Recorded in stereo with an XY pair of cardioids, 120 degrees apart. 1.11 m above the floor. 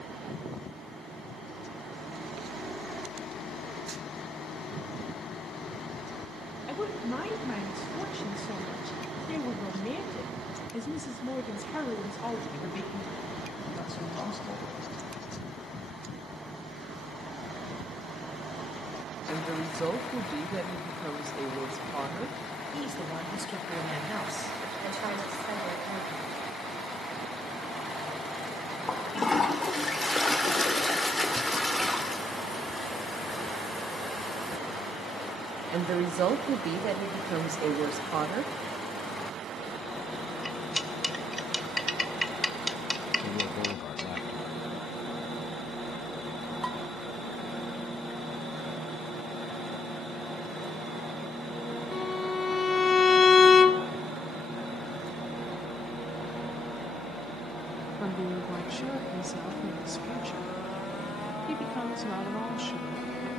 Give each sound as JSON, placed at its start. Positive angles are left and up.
{"t": 6.7, "sound": "a woman speaking", "azimuth_deg": 15, "distance_m": 1.6}
{"t": 12.5, "sound": "a man speaking", "azimuth_deg": 25, "distance_m": 6.0}
{"t": 19.3, "sound": "a woman speaking", "azimuth_deg": -15, "distance_m": 1.5}
{"t": 22.7, "sound": "a man speaking", "azimuth_deg": 15, "distance_m": 4.0}
{"t": 24.8, "sound": "a woman speaking", "azimuth_deg": -70, "distance_m": 5.0}
{"t": 28.9, "sound": "a toilet flushing", "azimuth_deg": 30, "distance_m": 1.9}
{"t": 35.7, "sound": "a woman speaking", "azimuth_deg": -65, "distance_m": 1.3}
{"t": 40.5, "sound": "cutlery clinking", "azimuth_deg": 5, "distance_m": 0.9}
{"t": 43.2, "sound": "a man speaking", "azimuth_deg": 65, "distance_m": 0.7}
{"t": 46.6, "sound": "dishes clattering", "azimuth_deg": -10, "distance_m": 2.0}
{"t": 51.9, "sound": "a violin", "azimuth_deg": 35, "distance_m": 2.0}
{"t": 58.0, "sound": "a woman speaking", "azimuth_deg": 0, "distance_m": 0.9}